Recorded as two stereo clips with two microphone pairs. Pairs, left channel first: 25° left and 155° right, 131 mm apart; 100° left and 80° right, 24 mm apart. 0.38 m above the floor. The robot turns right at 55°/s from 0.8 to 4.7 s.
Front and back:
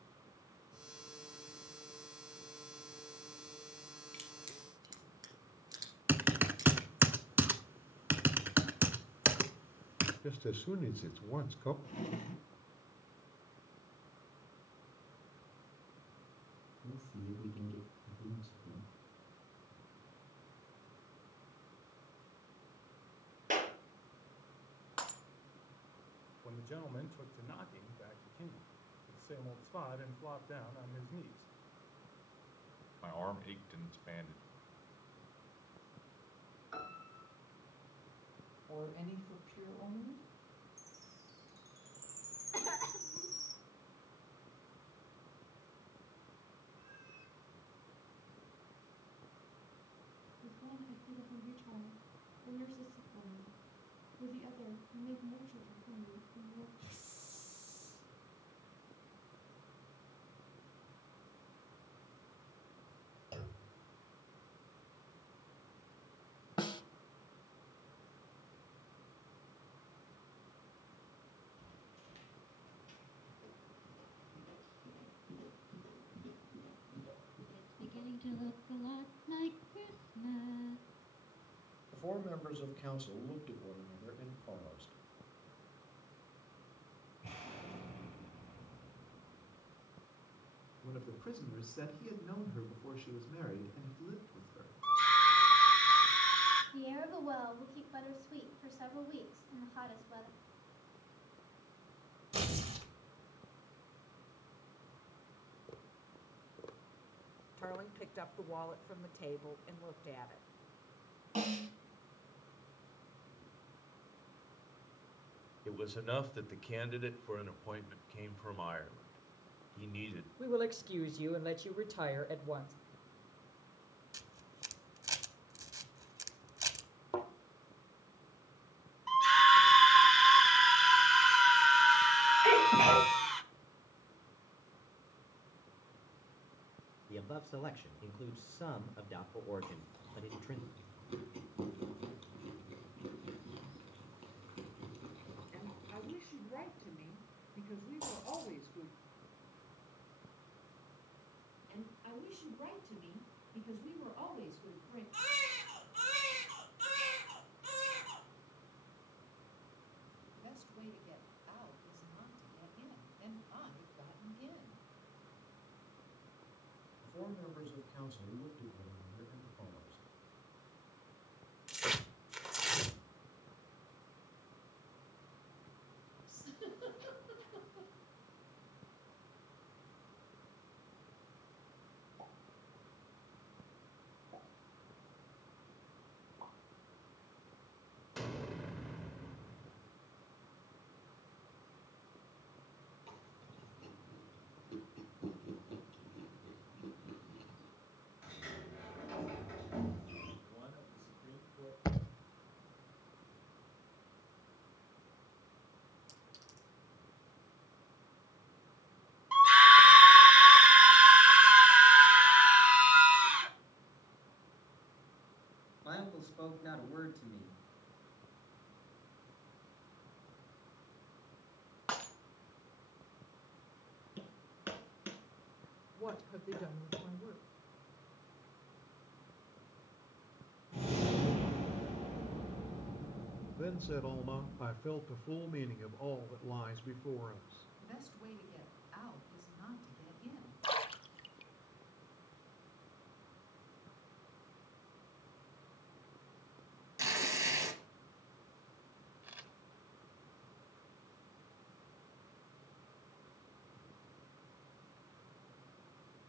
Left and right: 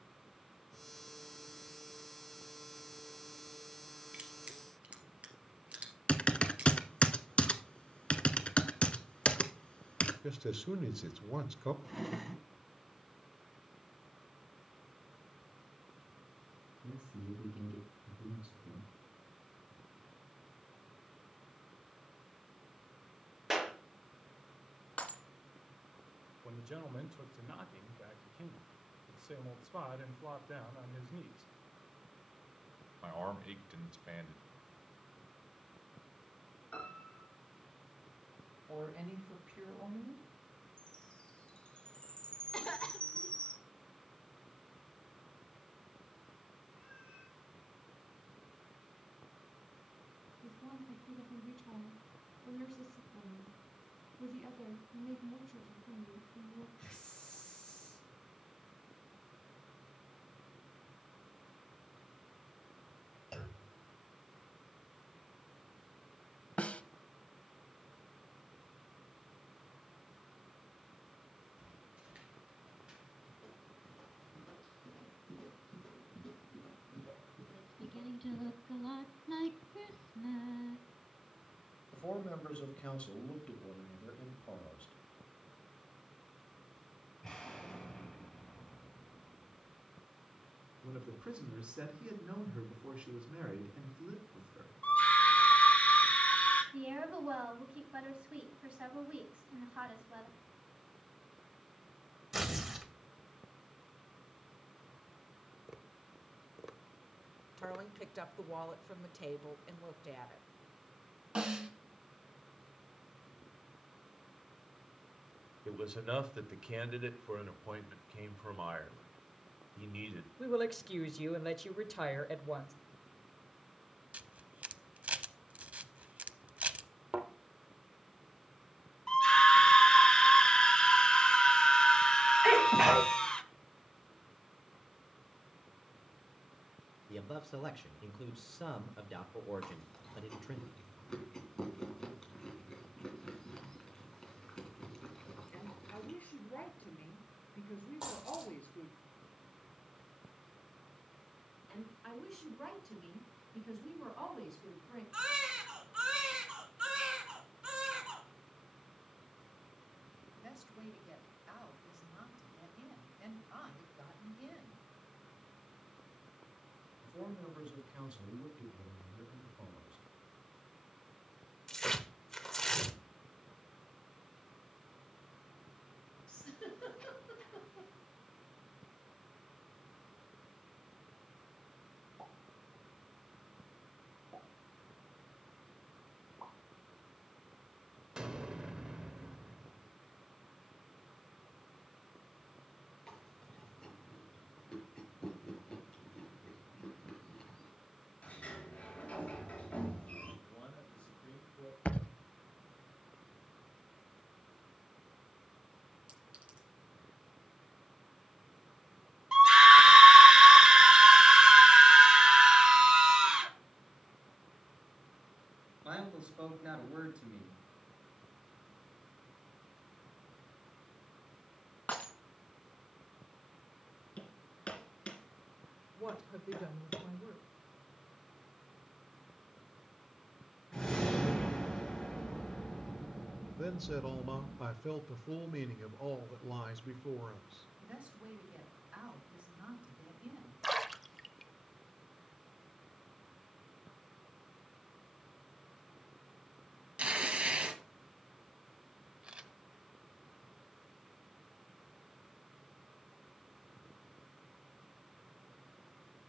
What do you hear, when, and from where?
4.1 s crushing: 125° right, 2 m; by 6.8 s 95° right, 2 m
6.1 s typing on a keyboard: 130° left, 0.7 m
10.2 s a man speaking: 35° right, 0.9 m
11.8 s a drawer: 5° left, 0.7 m
16.8 s a man speaking: 105° right, 6 m
23.5 s a clap: 155° right, 5 m
25.0 s breaking glass: 105° left, 3 m
26.4 s a man speaking: 30° right, 1.2 m
33.0 s a man speaking: 45° right, 1.1 m
36.7 s a piano: 120° left, 4.5 m
38.7 s a woman speaking: 115° right, 6 m
40.8 s a chime: 145° left, 2.5 m
42.5 s a cough: 75° left, 1.4 m
46.8 s a cat meowing: 105° right, 5.5 m
50.4 s a woman speaking: 170° right, 3 m
56.8 s a hiss: 165° left, 7 m
63.3 s a clunk: 165° left, 0.9 m
66.6 s a snare drum: 80° left, 0.6 m
71.6 s footsteps: 110° right, 4 m; by 78.5 s 155° left, 8 m
77.5 s singing: 10° left, 1.2 m
81.9 s a man speaking: 110° left, 2 m
87.2 s an explosion: 175° left, 7 m
90.8 s a man speaking: 55° right, 4 m
94.8 s a scream: 105° left, 3.5 m
96.7 s a woman speaking: 95° right, 3 m
102.3 s tearing paper: 150° right, 1.7 m
105.7 s tapping: 5° right, 0.8 m
107.6 s a woman speaking: straight ahead, 0.8 m
111.3 s a snare drum: 130° right, 2.5 m
115.7 s a man speaking: 60° right, 1.0 m
120.4 s a woman speaking: straight behind, 1.0 m
124.1 s a camera shutter: 90° right, 0.6 m
127.1 s a thud: 35° right, 2.5 m
129.1 s a scream: 115° left, 1.1 m
132.4 s a sneeze: 140° right, 3 m
137.1 s a man speaking: 20° left, 0.9 m
139.6 s chewing: 165° left, 3 m
145.5 s a woman speaking: 110° left, 5.5 m
148.0 s a dropped coin: 140° right, 5.5 m
151.7 s a woman speaking: 175° right, 5 m
155.1 s a baby crying: 130° right, 3 m
160.4 s a woman speaking: 150° right, 2 m
167.0 s a man speaking: 40° right, 3.5 m
171.7 s tearing paper: 125° left, 0.9 m
176.3 s a giggle: 155° left, 7.5 m
182.2 s a pop: 145° right, 2.5 m
188.2 s an explosion: 60° right, 1.0 m
193.1 s chewing: 165° left, 6 m
198.2 s a sliding door: 130° left, 6.5 m
200.4 s a man speaking: 135° left, 5 m
201.8 s a thud: 85° left, 0.6 m
206.1 s a clink: 85° right, 3 m
209.3 s a scream: 80° right, 1.2 m
215.8 s a man speaking: 45° right, 4.5 m
221.9 s breaking glass: 110° left, 6.5 m
224.2 s hammering: 135° left, 2.5 m
226.0 s a woman speaking: 70° right, 1.2 m
230.7 s a whoosh: 170° left, 6.5 m
233.6 s a man speaking: 10° right, 0.8 m
237.8 s a woman speaking: 70° right, 5 m
240.6 s a splash: 5° left, 0.6 m
247.0 s tearing paper: 90° right, 1.9 m
249.2 s a camera shutter: 80° right, 1.0 m